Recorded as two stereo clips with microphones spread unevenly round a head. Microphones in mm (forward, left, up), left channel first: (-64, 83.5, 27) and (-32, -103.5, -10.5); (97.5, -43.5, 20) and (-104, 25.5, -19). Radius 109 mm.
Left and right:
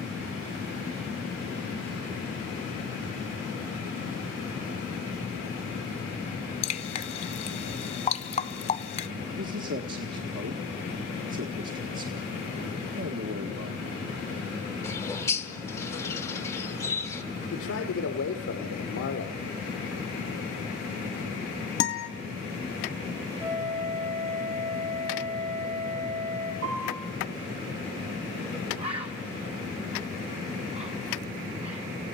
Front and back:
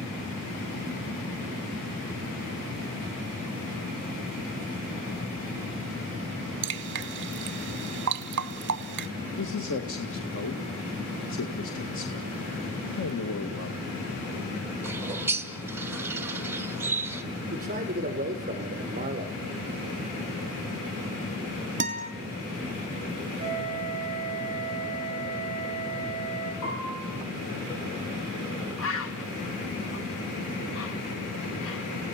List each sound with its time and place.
6.6 s dripping: 130° left, 1.1 m
9.4 s a man speaking: 35° right, 2.0 m
14.8 s a bird: 75° left, 1.6 m
17.5 s a man speaking: 105° left, 5 m
21.8 s a guitar: 100° left, 2.5 m
23.4 s a flute: 10° right, 6.5 m
26.6 s a piano: 45° right, 8.5 m
28.8 s a bird: 10° right, 1.6 m